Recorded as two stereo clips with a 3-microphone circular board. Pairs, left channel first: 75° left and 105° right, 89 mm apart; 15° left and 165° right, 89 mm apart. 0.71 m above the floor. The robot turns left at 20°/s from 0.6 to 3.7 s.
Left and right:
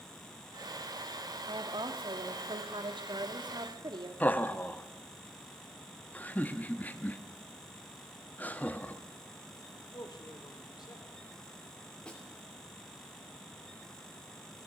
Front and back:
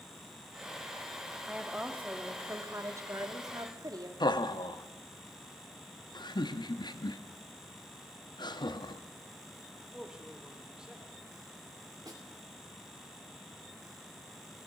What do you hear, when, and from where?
1.5 s a woman speaking: 85° right, 1.2 m; by 4.1 s 130° right, 1.2 m
4.2 s laughter: 10° left, 0.8 m
9.7 s a man speaking: 115° left, 2.0 m
12.1 s a snare drum: 155° left, 1.9 m